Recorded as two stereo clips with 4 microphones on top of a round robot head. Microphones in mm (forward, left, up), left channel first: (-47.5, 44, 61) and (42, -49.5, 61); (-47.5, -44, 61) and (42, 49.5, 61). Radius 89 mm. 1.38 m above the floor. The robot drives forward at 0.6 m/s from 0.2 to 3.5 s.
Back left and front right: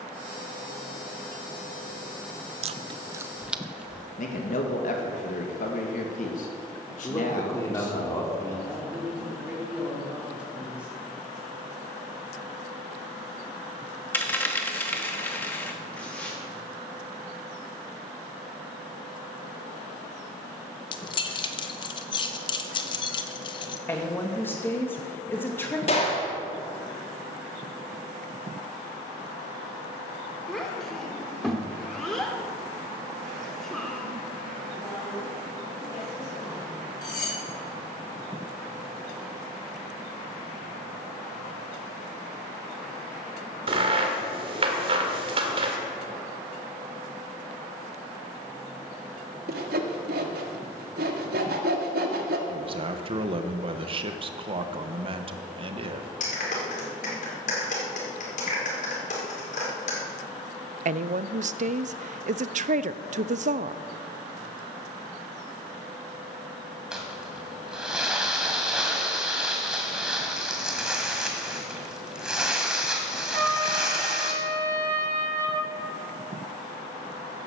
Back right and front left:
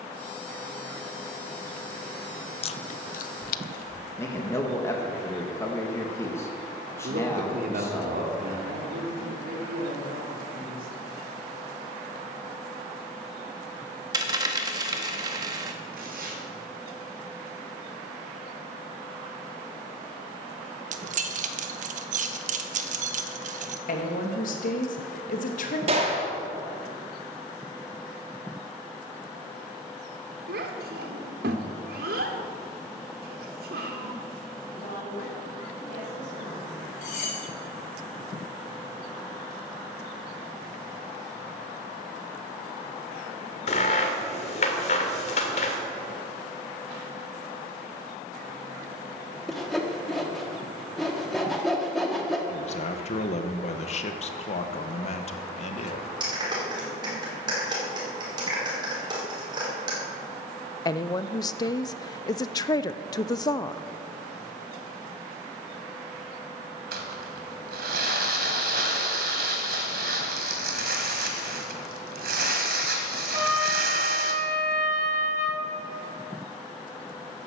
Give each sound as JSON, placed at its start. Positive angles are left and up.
{"t": 2.6, "sound": "chewing", "azimuth_deg": -85, "distance_m": 0.6}
{"t": 4.2, "sound": "a man speaking", "azimuth_deg": 155, "distance_m": 2.0}
{"t": 7.0, "sound": "a man speaking", "azimuth_deg": 65, "distance_m": 3.0}
{"t": 8.6, "sound": "a man speaking", "azimuth_deg": 35, "distance_m": 4.5}
{"t": 14.1, "sound": "a dropped coin", "azimuth_deg": 70, "distance_m": 0.8}
{"t": 15.9, "sound": "tearing paper", "azimuth_deg": 55, "distance_m": 3.5}
{"t": 20.9, "sound": "keys jangling", "azimuth_deg": 75, "distance_m": 0.9}
{"t": 23.9, "sound": "a woman speaking", "azimuth_deg": -150, "distance_m": 2.5}
{"t": 25.9, "sound": "a gunshot", "azimuth_deg": 90, "distance_m": 2.5}
{"t": 30.5, "sound": "a child speaking", "azimuth_deg": 45, "distance_m": 2.5}
{"t": 34.7, "sound": "a woman speaking", "azimuth_deg": -165, "distance_m": 7.0}
{"t": 37.0, "sound": "cutlery clinking", "azimuth_deg": -165, "distance_m": 4.5}
{"t": 43.7, "sound": "a crack", "azimuth_deg": -95, "distance_m": 1.7}
{"t": 49.5, "sound": "sawing", "azimuth_deg": -45, "distance_m": 1.7}
{"t": 52.5, "sound": "a man speaking", "azimuth_deg": -95, "distance_m": 1.3}
{"t": 56.2, "sound": "a clap", "azimuth_deg": 105, "distance_m": 4.5}
{"t": 60.9, "sound": "a woman speaking", "azimuth_deg": -75, "distance_m": 0.6}
{"t": 66.9, "sound": "crumpling", "azimuth_deg": 40, "distance_m": 1.7}
{"t": 73.3, "sound": "a trumpet", "azimuth_deg": -20, "distance_m": 4.0}